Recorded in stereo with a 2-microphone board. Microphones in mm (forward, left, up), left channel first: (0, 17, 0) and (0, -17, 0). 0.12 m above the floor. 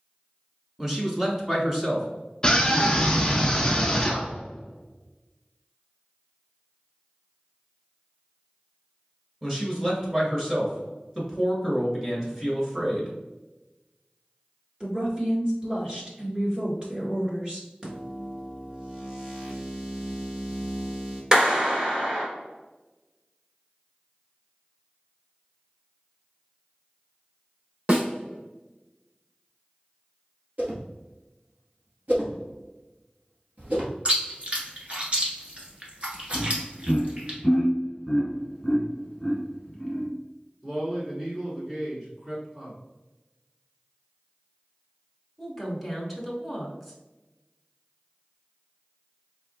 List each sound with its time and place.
0.8 s a man speaking: 15° right (ahead or behind), 1.1 m
2.4 s a scream: 15° left (ahead or behind), 1.2 m
9.4 s a man speaking: 15° right (ahead or behind), 1.7 m
14.8 s a woman speaking: 30° right (ahead or behind), 1.8 m
17.8 s a microwave: 25° right (ahead or behind), 1.7 m
21.3 s a clap: 25° right (ahead or behind), 1.1 m
27.9 s a snare drum: 50° right (ahead or behind), 1.4 m
30.6 s a whoosh: 60° right (ahead or behind), 1.2 m
34.0 s chewing: 35° right (ahead or behind), 1.0 m
36.3 s laughter: 10° left (ahead or behind), 1.4 m
40.6 s a man speaking: 25° right (ahead or behind), 1.4 m
45.4 s a woman speaking: 5° right (ahead or behind), 1.1 m